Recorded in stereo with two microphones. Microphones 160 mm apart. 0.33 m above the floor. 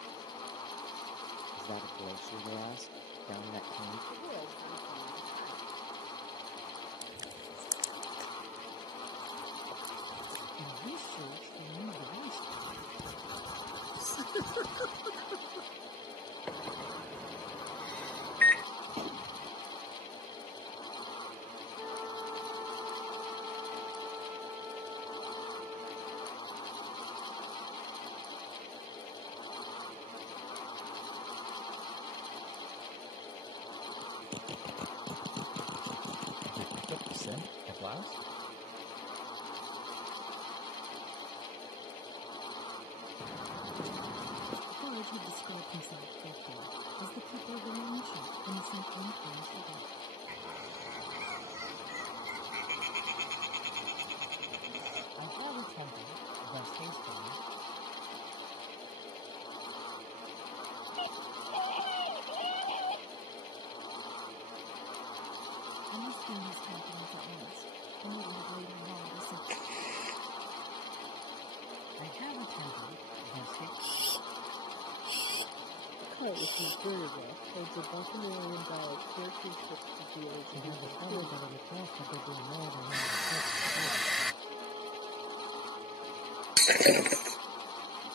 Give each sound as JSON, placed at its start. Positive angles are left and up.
{"t": 1.6, "sound": "a man speaking", "side_deg": 40}
{"t": 4.1, "sound": "a woman speaking", "side_deg": 60}
{"t": 7.0, "sound": "crushing", "side_deg": -25}
{"t": 10.6, "sound": "a man speaking", "side_deg": 55}
{"t": 12.5, "sound": "writing", "side_deg": 25}
{"t": 14.0, "sound": "a giggle", "side_deg": 25}
{"t": 16.5, "sound": "a microwave", "side_deg": 10}
{"t": 18.9, "sound": "a gunshot", "side_deg": -40}
{"t": 21.8, "sound": "a flute", "side_deg": -15}
{"t": 34.0, "sound": "a zipper", "side_deg": -30}
{"t": 36.5, "sound": "a man speaking", "side_deg": -25}
{"t": 43.2, "sound": "footsteps", "side_deg": -5}
{"t": 44.7, "sound": "a woman speaking", "side_deg": 30}
{"t": 50.3, "sound": "a bird", "side_deg": -20}
{"t": 55.2, "sound": "a man speaking", "side_deg": -40}
{"t": 61.0, "sound": "a scream", "side_deg": 50}
{"t": 65.9, "sound": "a woman speaking", "side_deg": -25}
{"t": 69.5, "sound": "a crack", "side_deg": -60}
{"t": 72.0, "sound": "a man speaking", "side_deg": 55}
{"t": 73.8, "sound": "a camera shutter", "side_deg": 30}
{"t": 76.0, "sound": "a woman speaking", "side_deg": 60}
{"t": 80.5, "sound": "a man speaking", "side_deg": 25}
{"t": 82.9, "sound": "crushing", "side_deg": 0}
{"t": 84.4, "sound": "a flute", "side_deg": -30}
{"t": 86.6, "sound": "breaking glass", "side_deg": -85}